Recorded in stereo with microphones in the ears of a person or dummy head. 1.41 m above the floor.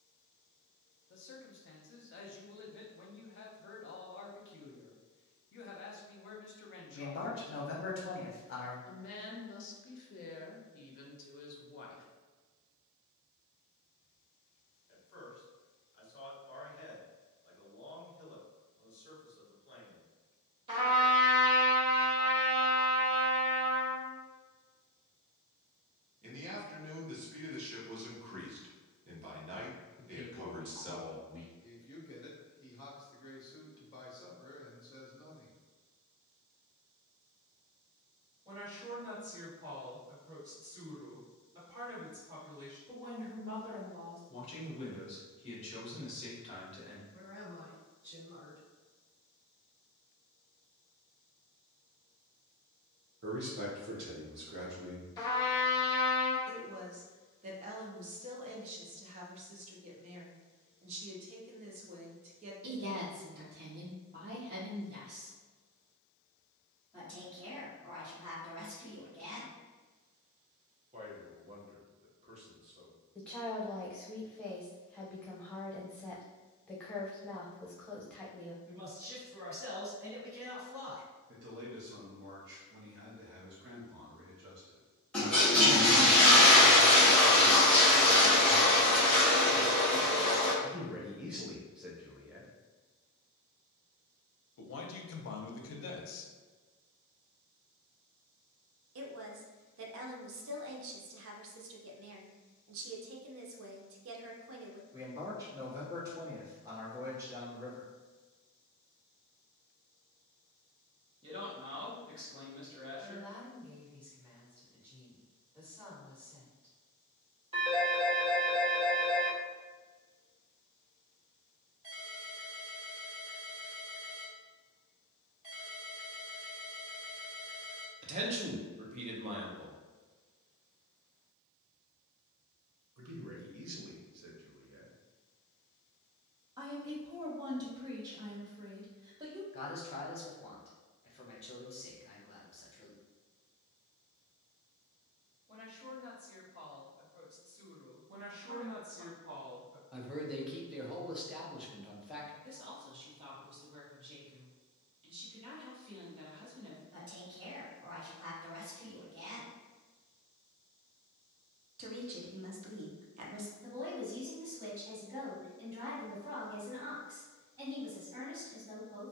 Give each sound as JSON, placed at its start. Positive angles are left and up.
{"t": 1.1, "sound": "a man speaking", "side_deg": 60, "distance_m": 0.6}
{"t": 6.9, "sound": "a man speaking", "side_deg": 60, "distance_m": 0.6}
{"t": 8.8, "sound": "a woman speaking", "side_deg": 45, "distance_m": 0.7}
{"t": 14.9, "sound": "a man speaking", "side_deg": 45, "distance_m": 1.3}
{"t": 20.7, "sound": "a trumpet", "side_deg": -25, "distance_m": 0.8}
{"t": 26.2, "sound": "a man speaking", "side_deg": -40, "distance_m": 0.9}
{"t": 30.0, "sound": "a man speaking", "side_deg": -10, "distance_m": 1.7}
{"t": 31.6, "sound": "a man speaking", "side_deg": 20, "distance_m": 0.9}
{"t": 38.5, "sound": "a woman speaking", "side_deg": -20, "distance_m": 1.7}
{"t": 42.9, "sound": "a woman speaking", "side_deg": -20, "distance_m": 1.5}
{"t": 44.3, "sound": "a man speaking", "side_deg": 35, "distance_m": 1.1}
{"t": 47.1, "sound": "a woman speaking", "side_deg": -20, "distance_m": 1.8}
{"t": 53.2, "sound": "a man speaking", "side_deg": -60, "distance_m": 0.7}
{"t": 55.2, "sound": "a trumpet", "side_deg": 20, "distance_m": 0.8}
{"t": 56.5, "sound": "a woman speaking", "side_deg": -40, "distance_m": 0.7}
{"t": 62.6, "sound": "a woman speaking", "side_deg": -55, "distance_m": 0.7}
{"t": 66.9, "sound": "a woman speaking", "side_deg": -10, "distance_m": 1.2}
{"t": 70.9, "sound": "a man speaking", "side_deg": -40, "distance_m": 1.0}
{"t": 73.2, "sound": "a woman speaking", "side_deg": 10, "distance_m": 0.6}
{"t": 78.7, "sound": "a man speaking", "side_deg": -15, "distance_m": 1.8}
{"t": 81.3, "sound": "a man speaking", "side_deg": -55, "distance_m": 0.7}
{"t": 85.1, "sound": "a toilet flushing", "side_deg": 5, "distance_m": 0.8}
{"t": 90.6, "sound": "a man speaking", "side_deg": -5, "distance_m": 0.6}
{"t": 94.6, "sound": "a man speaking", "side_deg": 80, "distance_m": 0.6}
{"t": 99.0, "sound": "a woman speaking", "side_deg": -75, "distance_m": 0.6}
{"t": 104.9, "sound": "a man speaking", "side_deg": -20, "distance_m": 1.3}
{"t": 111.2, "sound": "a man speaking", "side_deg": -25, "distance_m": 0.8}
{"t": 113.0, "sound": "a woman speaking", "side_deg": -15, "distance_m": 1.6}
{"t": 117.5, "sound": "a phone ringing", "side_deg": -30, "distance_m": 1.7}
{"t": 121.8, "sound": "a ringtone", "side_deg": -10, "distance_m": 1.7}
{"t": 128.0, "sound": "a man speaking", "side_deg": -40, "distance_m": 0.6}
{"t": 133.0, "sound": "a man speaking", "side_deg": -85, "distance_m": 0.7}
{"t": 136.6, "sound": "a woman speaking", "side_deg": -20, "distance_m": 0.9}
{"t": 139.5, "sound": "a man speaking", "side_deg": 30, "distance_m": 0.6}
{"t": 145.5, "sound": "a woman speaking", "side_deg": -30, "distance_m": 1.5}
{"t": 148.1, "sound": "a woman speaking", "side_deg": -65, "distance_m": 0.6}
{"t": 149.9, "sound": "a man speaking", "side_deg": -5, "distance_m": 0.7}
{"t": 152.4, "sound": "a woman speaking", "side_deg": -30, "distance_m": 1.0}
{"t": 156.9, "sound": "a woman speaking", "side_deg": -20, "distance_m": 1.5}
{"t": 161.8, "sound": "a woman speaking", "side_deg": -40, "distance_m": 0.6}
{"t": 163.6, "sound": "a woman speaking", "side_deg": -15, "distance_m": 1.8}